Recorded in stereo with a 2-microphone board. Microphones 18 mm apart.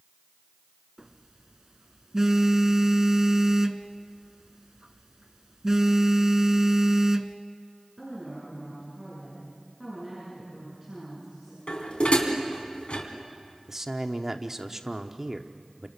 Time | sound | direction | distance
1.0 | a phone buzzing | 30° right (ahead or behind) | 0.9 m
8.0 | a woman speaking | 10° right (ahead or behind) | 8 m
11.7 | dishes clattering | 75° left (ahead or behind) | 3.5 m
13.7 | a man speaking | 20° right (ahead or behind) | 1.1 m